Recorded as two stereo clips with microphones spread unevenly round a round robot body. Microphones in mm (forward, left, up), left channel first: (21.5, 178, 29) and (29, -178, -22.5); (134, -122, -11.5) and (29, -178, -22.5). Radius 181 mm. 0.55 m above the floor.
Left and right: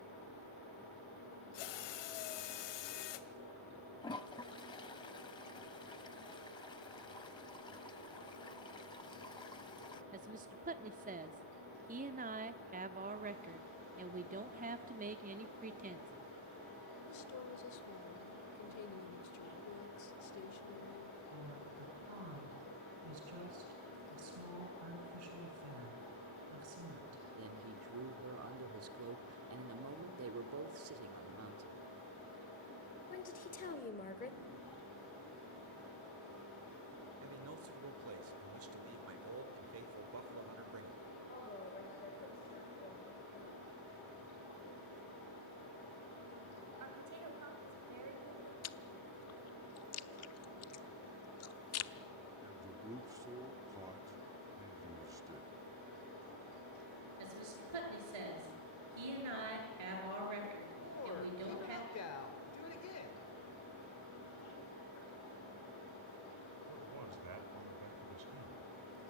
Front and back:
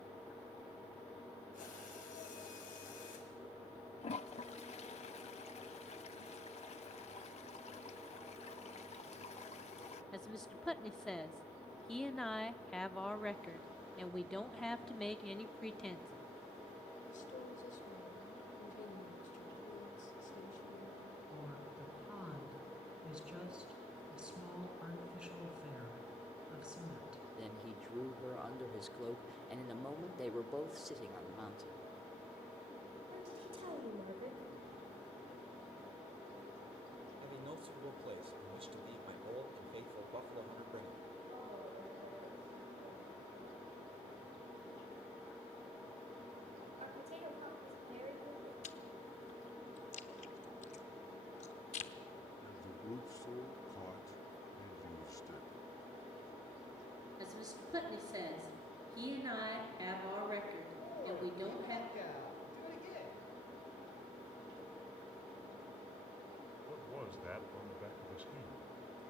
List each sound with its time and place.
1.5 s a drill: 75° left, 1.6 m
4.0 s a toilet flushing: 20° left, 0.6 m
10.1 s a woman speaking: 65° right, 0.9 m
17.1 s a woman speaking: 50° left, 2 m
21.3 s a woman speaking: 70° right, 7 m
27.4 s a man speaking: 70° right, 1.5 m
33.1 s a woman speaking: 160° left, 2 m
37.2 s a man speaking: 130° right, 2.0 m
41.3 s a woman speaking: 160° left, 3 m
46.8 s a woman speaking: 130° right, 3 m
48.6 s chewing: 45° left, 0.9 m
52.4 s a man speaking: 25° right, 1.2 m
57.2 s a woman speaking: 95° right, 8.5 m
60.8 s a woman speaking: 40° left, 1.8 m
66.7 s a man speaking: 75° right, 2.5 m